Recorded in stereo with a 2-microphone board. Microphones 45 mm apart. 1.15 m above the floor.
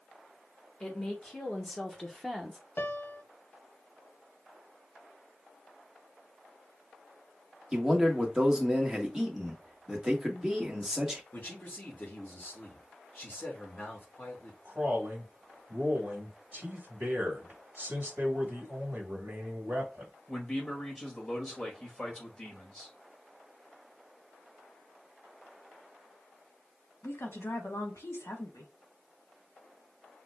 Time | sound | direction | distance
0.8 | a woman speaking | 25° left (ahead or behind) | 1.6 m
2.8 | a piano | 50° left (ahead or behind) | 0.6 m
7.7 | a man speaking | 10° right (ahead or behind) | 1.4 m
11.3 | a man speaking | 45° left (ahead or behind) | 1.8 m
14.7 | a man speaking | 40° right (ahead or behind) | 1.6 m
20.3 | a man speaking | 20° left (ahead or behind) | 2 m
27.0 | a woman speaking | 85° left | 1.2 m